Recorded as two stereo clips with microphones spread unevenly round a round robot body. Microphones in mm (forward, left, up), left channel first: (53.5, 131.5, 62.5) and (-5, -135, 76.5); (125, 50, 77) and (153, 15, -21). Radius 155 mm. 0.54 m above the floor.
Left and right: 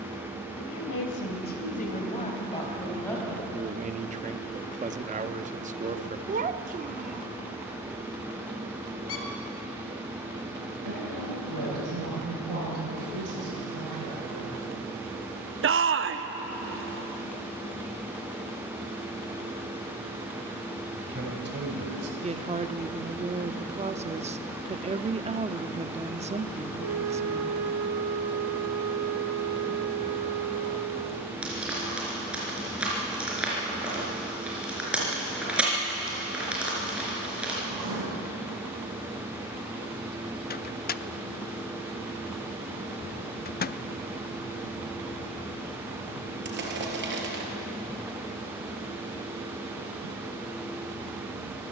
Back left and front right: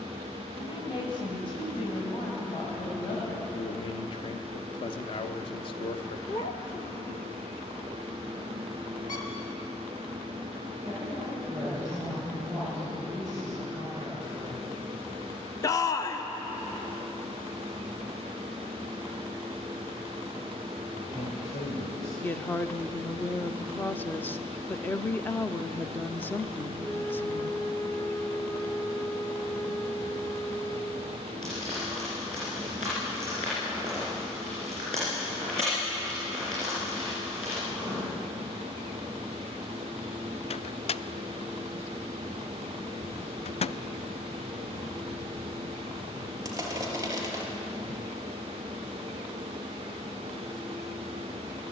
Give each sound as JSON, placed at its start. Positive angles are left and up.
{"t": 0.6, "sound": "a woman speaking", "azimuth_deg": 115, "distance_m": 3.0}
{"t": 3.5, "sound": "a man speaking", "azimuth_deg": -110, "distance_m": 0.9}
{"t": 6.3, "sound": "a child speaking", "azimuth_deg": -165, "distance_m": 0.6}
{"t": 9.1, "sound": "a squeak", "azimuth_deg": 120, "distance_m": 2.0}
{"t": 10.8, "sound": "a woman speaking", "azimuth_deg": -120, "distance_m": 8.5}
{"t": 15.6, "sound": "a shout", "azimuth_deg": -95, "distance_m": 1.2}
{"t": 20.9, "sound": "a man speaking", "azimuth_deg": -155, "distance_m": 3.0}
{"t": 22.2, "sound": "a woman speaking", "azimuth_deg": -40, "distance_m": 0.9}
{"t": 26.8, "sound": "a flute", "azimuth_deg": -115, "distance_m": 0.6}
{"t": 31.4, "sound": "frying", "azimuth_deg": 170, "distance_m": 4.0}
{"t": 37.7, "sound": "writing", "azimuth_deg": -115, "distance_m": 3.5}
{"t": 40.5, "sound": "a microwave", "azimuth_deg": 55, "distance_m": 0.5}
{"t": 46.5, "sound": "crushing", "azimuth_deg": -50, "distance_m": 4.0}